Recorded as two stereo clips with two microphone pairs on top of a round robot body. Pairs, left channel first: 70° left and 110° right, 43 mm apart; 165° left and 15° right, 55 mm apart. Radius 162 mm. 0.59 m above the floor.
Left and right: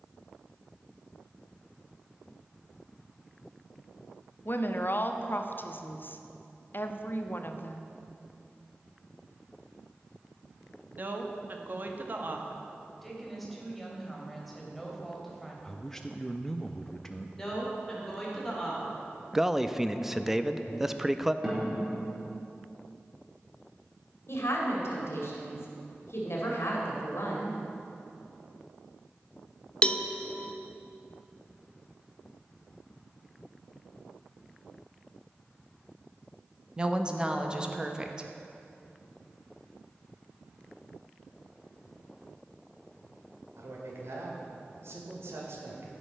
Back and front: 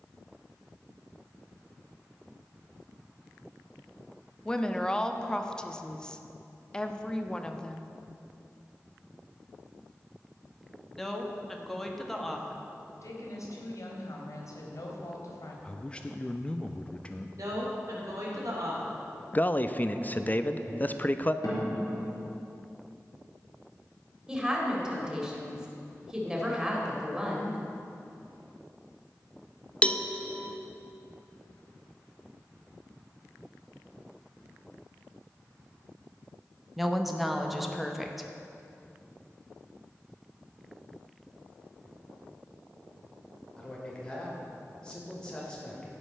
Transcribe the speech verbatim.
Women are all prophetesses, every one of them. No, I'm going to the office. Dick and his two young comrades had no fault to find. I wish that your Numa would return. No, I'm going to the office. Golly, Phoenix, said David. That's pretty clever. He had no temptations. He'd never had a double run. No one's knowledge is perfect. How do I make that simple and satisfactory?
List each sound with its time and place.
4.5 s a woman speaking: 100° left, 0.9 m
11.0 s a woman speaking: 125° right, 1.4 m
13.0 s a woman speaking: 160° left, 3.5 m
15.6 s a man speaking: 145° left, 0.7 m
17.4 s a woman speaking: 10° right, 3 m
19.3 s a man speaking: 170° left, 0.7 m
21.4 s a guitar: 175° left, 4 m
24.3 s a woman speaking: 65° left, 2.5 m
29.8 s a cowbell: 125° left, 0.8 m
36.8 s a woman speaking: 130° right, 1.1 m
43.6 s a man speaking: 125° right, 2.5 m